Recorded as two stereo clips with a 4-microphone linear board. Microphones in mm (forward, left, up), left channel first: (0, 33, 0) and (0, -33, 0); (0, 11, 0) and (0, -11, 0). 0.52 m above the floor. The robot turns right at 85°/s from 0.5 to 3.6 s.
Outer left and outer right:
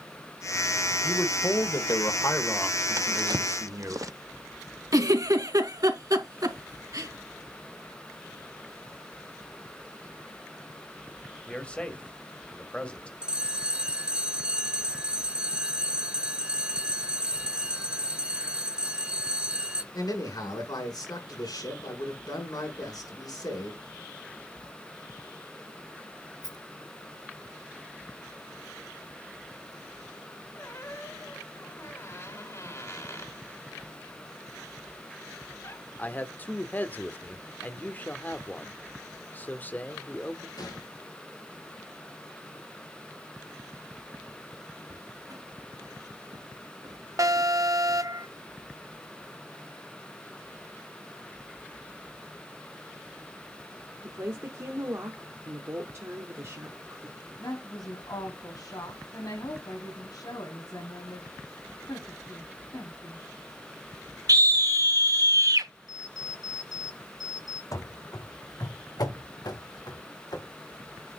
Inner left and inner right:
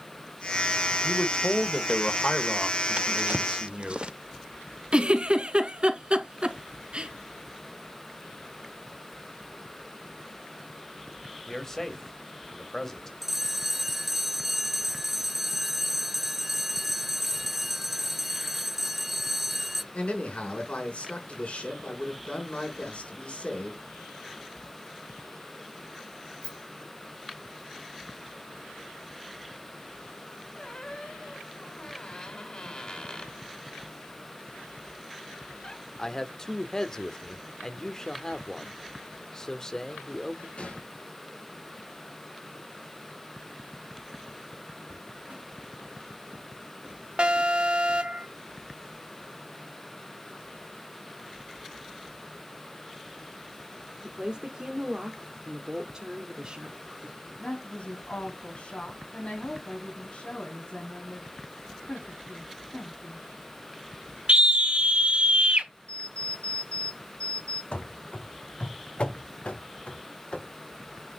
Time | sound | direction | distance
1.0 | a man speaking | 15° left | 1.4 m
3.0 | a drawer | 55° right (ahead or behind) | 0.7 m
4.9 | a giggle | 60° right (ahead or behind) | 3 m
11.5 | a man speaking | 20° left (ahead or behind) | 2 m
13.2 | a bell | 15° right (ahead or behind) | 0.9 m
19.9 | a man speaking | 80° left | 6 m
26.4 | a rattle | 75° left (ahead or behind) | 5.5 m
30.6 | a squeak | 45° left (ahead or behind) | 2 m
36.0 | a man speaking | 25° left (ahead or behind) | 1.1 m
40.6 | a gunshot | 90° left | 5 m
44.8 | footsteps | 65° right (ahead or behind) | 2.5 m
47.2 | an alarm | 55° right (ahead or behind) | 0.9 m
54.0 | a woman speaking | 40° right (ahead or behind) | 1.5 m
57.4 | a woman speaking | 75° left (ahead or behind) | 4.5 m
64.3 | a scream | 65° right (ahead or behind) | 2.5 m
65.9 | an alarm clock | 85° left | 2.5 m
67.7 | running footsteps | 60° left (ahead or behind) | 1.3 m